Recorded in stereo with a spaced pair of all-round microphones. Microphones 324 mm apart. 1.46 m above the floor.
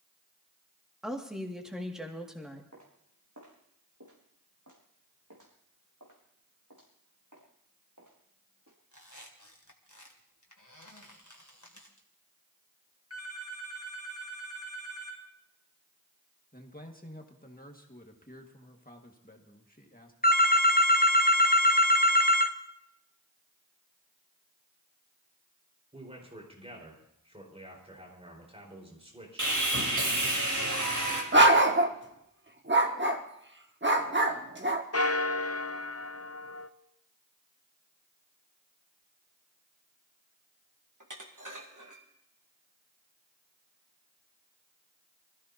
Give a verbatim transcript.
I'll see the Attorney General tonight. Then glancing up at the nurse who had appeared from her father's bedroom, she asked, "We went through it together, shortly after having our metabolism switched."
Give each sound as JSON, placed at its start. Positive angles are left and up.
{"t": 1.0, "sound": "a woman speaking", "side_deg": 0, "distance_m": 2.0}
{"t": 2.7, "sound": "footsteps", "side_deg": -55, "distance_m": 4.5}
{"t": 8.9, "sound": "a squeak", "side_deg": 65, "distance_m": 2.0}
{"t": 13.1, "sound": "a phone ringing", "side_deg": -45, "distance_m": 3.0}
{"t": 16.5, "sound": "a man speaking", "side_deg": 25, "distance_m": 1.7}
{"t": 20.2, "sound": "a phone ringing", "side_deg": 25, "distance_m": 0.7}
{"t": 25.9, "sound": "a man speaking", "side_deg": -20, "distance_m": 4.5}
{"t": 29.4, "sound": "sawing", "side_deg": -60, "distance_m": 3.5}
{"t": 31.3, "sound": "a dog barking", "side_deg": -35, "distance_m": 1.2}
{"t": 34.9, "sound": "a bell", "side_deg": 50, "distance_m": 0.6}
{"t": 41.0, "sound": "dishes clattering", "side_deg": -70, "distance_m": 2.0}